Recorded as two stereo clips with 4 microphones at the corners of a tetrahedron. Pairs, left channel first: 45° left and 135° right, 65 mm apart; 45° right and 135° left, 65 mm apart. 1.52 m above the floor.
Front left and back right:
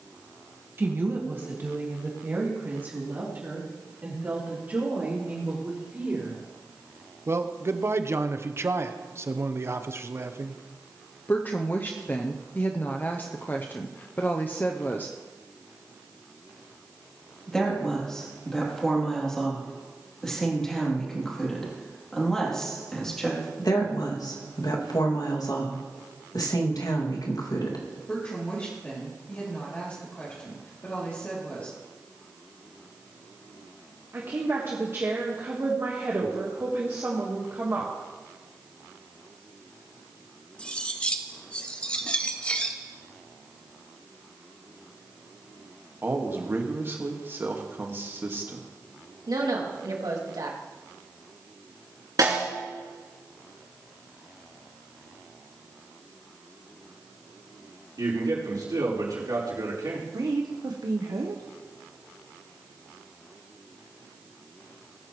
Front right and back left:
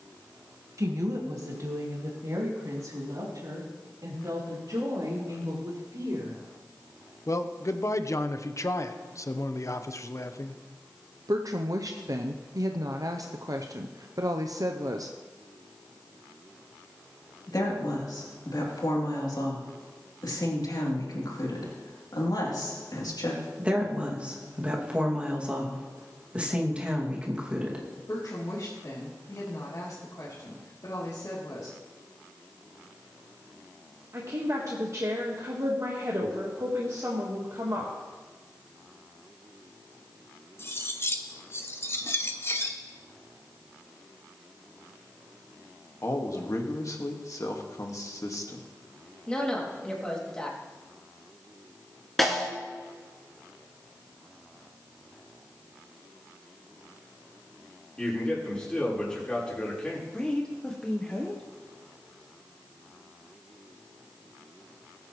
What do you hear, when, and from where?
0.8 s a woman speaking: 170° left, 1.5 m; by 6.4 s 160° left, 5.5 m
7.3 s a man speaking: 85° right, 0.8 m
11.3 s a woman speaking: 105° left, 0.7 m
17.5 s a woman speaking: 35° right, 3 m
23.6 s a woman speaking: 60° left, 2.5 m
28.1 s a woman speaking: 15° right, 3 m
34.1 s a woman speaking: 175° left, 1.6 m
40.6 s cutlery clinking: 20° right, 0.9 m
46.0 s a man speaking: 80° right, 1.7 m
49.3 s a woman speaking: 125° right, 2.5 m
52.2 s a snare drum: 135° right, 3.5 m
58.0 s a man speaking: 125° right, 4.5 m
60.1 s a woman speaking: 120° right, 1.0 m